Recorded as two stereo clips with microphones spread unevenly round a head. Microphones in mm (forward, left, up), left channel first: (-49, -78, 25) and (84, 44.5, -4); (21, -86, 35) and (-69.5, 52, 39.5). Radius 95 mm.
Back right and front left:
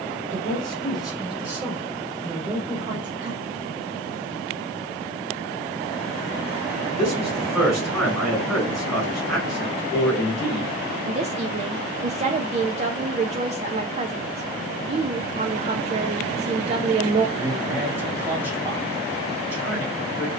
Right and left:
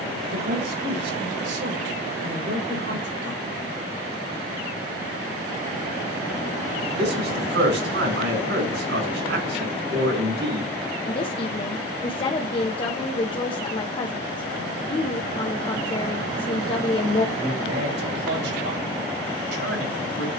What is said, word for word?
The great speech of the Senate in the local party. This was the first time I had heard the Scottish accent, or indeed. This evening, instead of being doubly rejoiced at my presence, you, Molly Copjourney, seemed doubly annoyed compared to Conchline. Trying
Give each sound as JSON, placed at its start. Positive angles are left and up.
{"t": 0.3, "sound": "a woman speaking", "azimuth_deg": 140, "distance_m": 3.5}
{"t": 7.0, "sound": "a man speaking", "azimuth_deg": 130, "distance_m": 5.0}
{"t": 11.1, "sound": "a woman speaking", "azimuth_deg": 0, "distance_m": 0.9}
{"t": 17.4, "sound": "a man speaking", "azimuth_deg": 125, "distance_m": 6.0}